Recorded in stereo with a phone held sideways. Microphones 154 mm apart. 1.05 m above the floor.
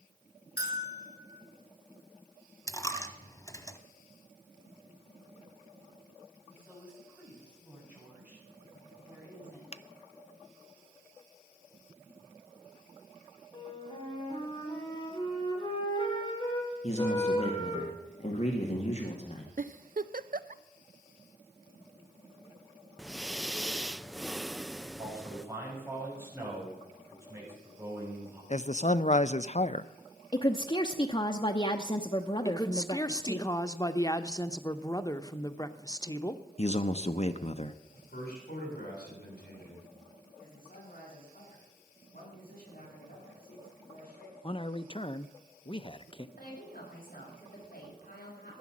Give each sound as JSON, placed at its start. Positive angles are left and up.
{"t": 0.6, "sound": "a bell", "side_deg": 80, "distance_m": 5.5}
{"t": 2.7, "sound": "a dropped coin", "side_deg": 20, "distance_m": 1.2}
{"t": 6.5, "sound": "a woman speaking", "side_deg": -10, "distance_m": 8.5}
{"t": 9.7, "sound": "a finger snap", "side_deg": 40, "distance_m": 0.5}
{"t": 13.5, "sound": "a flute", "side_deg": 30, "distance_m": 4.0}
{"t": 16.8, "sound": "a man speaking", "side_deg": 45, "distance_m": 1.9}
{"t": 19.6, "sound": "a giggle", "side_deg": -60, "distance_m": 0.5}
{"t": 23.0, "sound": "breathing", "side_deg": 0, "distance_m": 0.6}
{"t": 25.0, "sound": "a man speaking", "side_deg": -15, "distance_m": 7.5}
{"t": 28.5, "sound": "a man speaking", "side_deg": 45, "distance_m": 0.5}
{"t": 30.3, "sound": "a woman speaking", "side_deg": 30, "distance_m": 0.7}
{"t": 32.5, "sound": "a woman speaking", "side_deg": 20, "distance_m": 0.8}
{"t": 36.6, "sound": "a man speaking", "side_deg": 40, "distance_m": 0.6}
{"t": 37.9, "sound": "a man speaking", "side_deg": 65, "distance_m": 8.5}
{"t": 40.4, "sound": "a man speaking", "side_deg": 60, "distance_m": 8.5}
{"t": 44.4, "sound": "a man speaking", "side_deg": 35, "distance_m": 0.6}
{"t": 46.4, "sound": "a woman speaking", "side_deg": 60, "distance_m": 5.5}